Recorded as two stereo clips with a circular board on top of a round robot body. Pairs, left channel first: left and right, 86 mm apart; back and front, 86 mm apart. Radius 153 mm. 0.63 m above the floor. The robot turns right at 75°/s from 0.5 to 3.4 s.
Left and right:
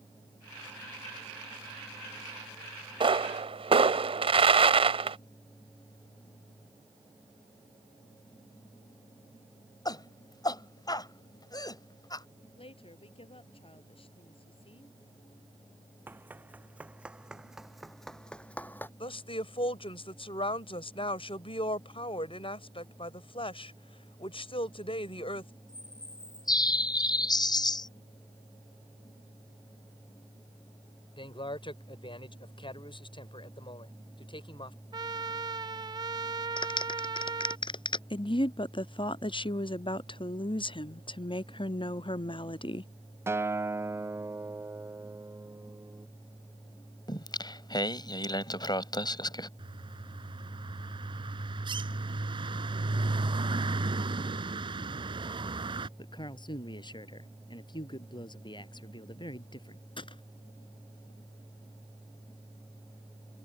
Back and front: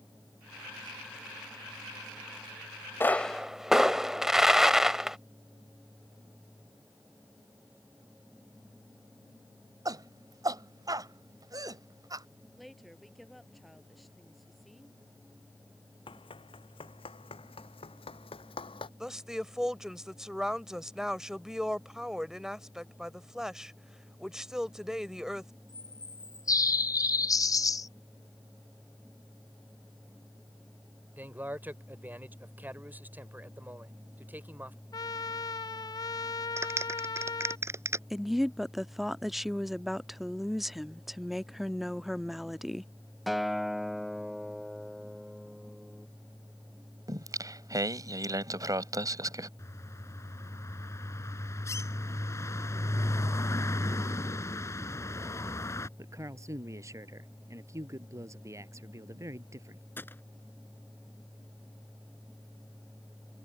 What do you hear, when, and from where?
3.0 s a pop: 115° right; by 5.2 s 85° right
9.8 s a shout: 50° left
12.6 s a woman speaking: 90° left
16.1 s running footsteps: 160° right; by 18.9 s 160° left
19.0 s a woman speaking: 85° left
25.7 s a bird: 130° left
31.2 s a man speaking: 70° left
34.9 s a trumpet: 130° right
36.6 s a clap: 60° left
38.1 s a woman speaking: 90° left
43.3 s a guitar: 85° right
47.1 s singing: 50° left
49.6 s a bird: 120° right
56.0 s a man speaking: 55° left
60.0 s a gunshot: 115° left